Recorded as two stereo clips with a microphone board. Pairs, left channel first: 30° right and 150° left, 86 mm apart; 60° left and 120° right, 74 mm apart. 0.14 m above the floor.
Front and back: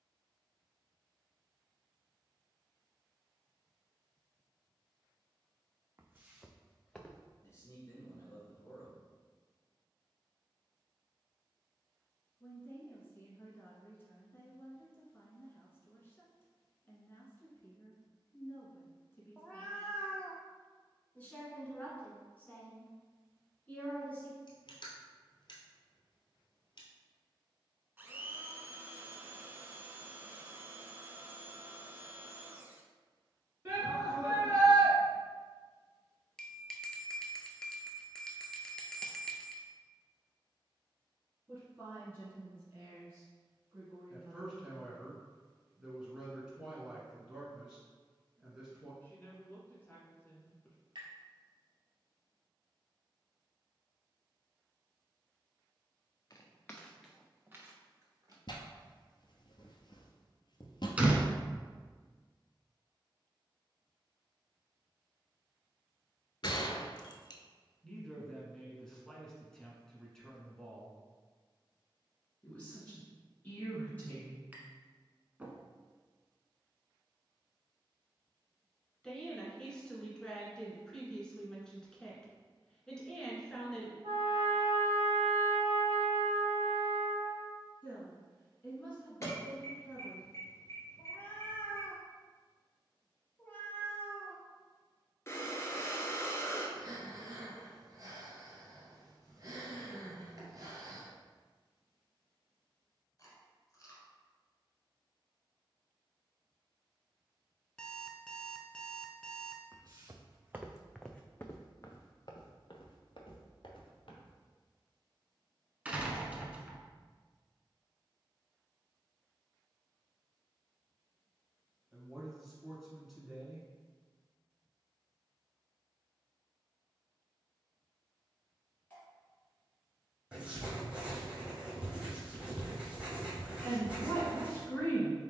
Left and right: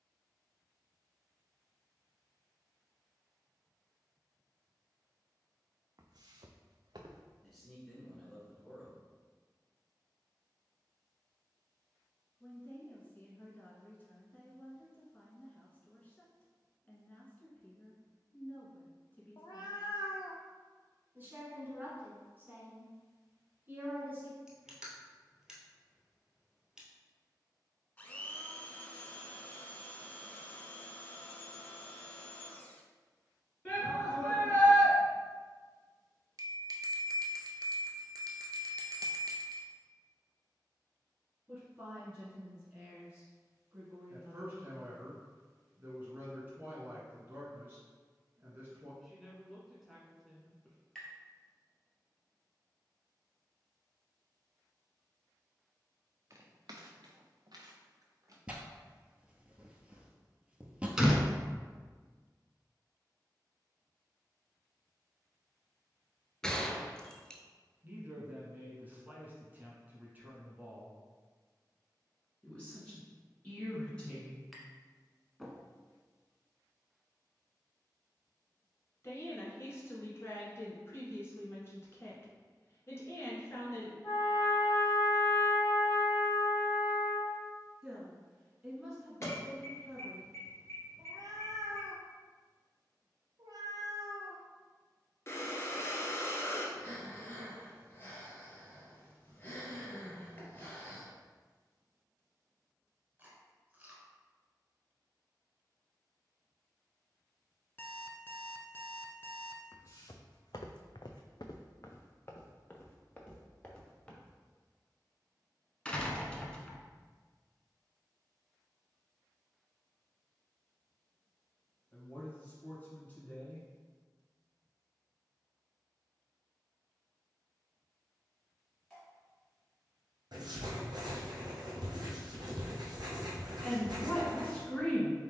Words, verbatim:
I sneaked in when I left the door open. When Naomi and her daughter returned, they wondered to find the house door shut, and Master Peter nowhere to be found. The sheriff interrupted, saying, "Here are the secret." What fine gentlemen's airs, Grigori At first, Ivanovitch. however, there was rather twilight than darkness, and this twilight. She never looked at Tackleton, but neither of them made the slightest attempt to return the ball. It was such an irritating. Diana hastily dragged in the previously mentioned keg, and Anne found an. Still, it must have been so cleverly. And what is the sportsman today? And what a scream!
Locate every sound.
6.0 s footsteps: 150° right, 0.6 m; by 7.2 s 100° right, 0.9 m
7.4 s a man speaking: 25° right, 2.0 m
12.4 s a woman speaking: 10° left, 1.3 m
19.4 s a cat meowing: 45° left, 0.6 m
21.1 s a woman speaking: 85° right, 1.7 m
24.5 s crushing: 40° right, 1.2 m
28.0 s a blender: 105° left, 0.6 m
33.6 s a shout: 115° left, 1.9 m
36.4 s a bell: 110° right, 0.6 m
41.5 s a woman speaking: 175° right, 1.3 m
44.1 s a man speaking: 135° right, 1.5 m
49.0 s a woman speaking: 35° right, 1.5 m
51.0 s tapping: 140° left, 1.4 m
56.3 s footsteps: 80° right, 0.9 m; by 58.4 s 165° right, 1.6 m
58.5 s tearing paper: 50° right, 0.8 m
61.0 s a door slam: 175° left, 0.9 m
66.4 s a gunshot: 20° right, 0.5 m
67.8 s a man speaking: 105° right, 1.2 m
72.4 s a woman speaking: 10° left, 1.4 m
74.5 s tapping: 150° left, 0.8 m
79.0 s a woman speaking: 45° left, 1.5 m
84.0 s a trumpet: 120° left, 1.4 m
87.8 s a woman speaking: 50° right, 1.3 m
89.2 s an alarm: 20° left, 1.6 m
91.0 s a cat meowing: 95° right, 1.0 m
95.3 s breathing: 20° left, 0.7 m
96.7 s breathing: 115° left, 1.8 m
103.2 s chewing: 65° right, 1.6 m
107.8 s an alarm clock: 40° left, 0.5 m
109.7 s footsteps: 105° left, 0.8 m; by 114.4 s 15° right, 1.8 m
115.8 s a door slam: 105° left, 0.7 m
121.9 s a man speaking: 65° left, 1.6 m
128.9 s dripping: 5° right, 1.7 m
130.3 s writing: 135° right, 1.8 m
133.6 s a woman speaking: 5° left, 1.3 m